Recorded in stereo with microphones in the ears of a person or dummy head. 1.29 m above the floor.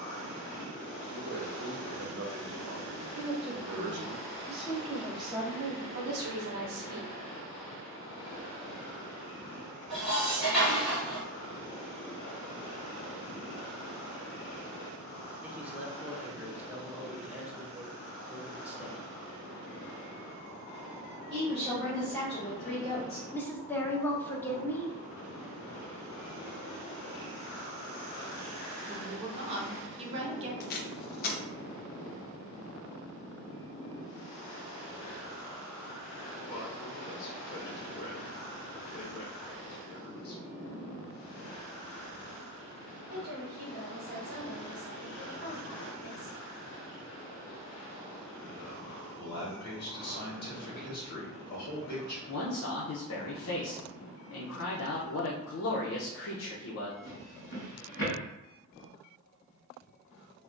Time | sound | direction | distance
1.1 | a man speaking | 60° right (ahead or behind) | 0.7 m
3.1 | a woman speaking | 10° right (ahead or behind) | 0.6 m
5.9 | a woman speaking | 80° right | 0.8 m
9.9 | dishes clattering | 10° right (ahead or behind) | 1.0 m
15.4 | a man speaking | centre (ahead or behind) | 0.7 m
21.3 | a woman speaking | 5° right (ahead or behind) | 1.0 m
23.3 | a woman speaking | 15° left (ahead or behind) | 0.6 m
28.9 | a woman speaking | 25° right (ahead or behind) | 0.7 m
30.6 | tape being pulled | 55° left (ahead or behind) | 0.6 m
36.5 | a man speaking | 55° left (ahead or behind) | 0.7 m
43.1 | a woman speaking | 50° right (ahead or behind) | 0.9 m
49.1 | a man speaking | 45° left (ahead or behind) | 1.4 m
52.3 | a man speaking | 80° left | 0.7 m
57.0 | a drawer | 45° left (ahead or behind) | 1.9 m